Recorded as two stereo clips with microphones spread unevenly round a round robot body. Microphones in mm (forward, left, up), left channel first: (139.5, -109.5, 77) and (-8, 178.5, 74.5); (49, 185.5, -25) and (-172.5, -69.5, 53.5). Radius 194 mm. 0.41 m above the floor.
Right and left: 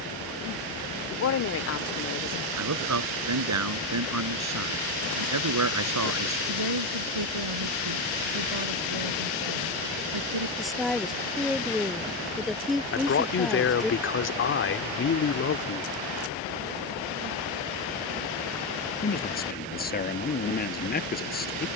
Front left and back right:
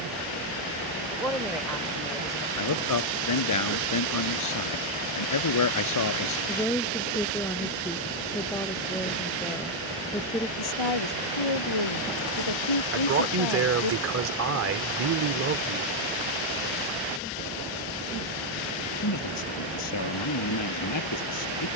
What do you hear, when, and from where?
1.1 s a woman speaking: 30° right
2.6 s a man speaking: 80° left
6.5 s a woman speaking: 130° left
10.6 s a woman speaking: 25° left
12.9 s a man speaking: 80° right
19.0 s a man speaking: straight ahead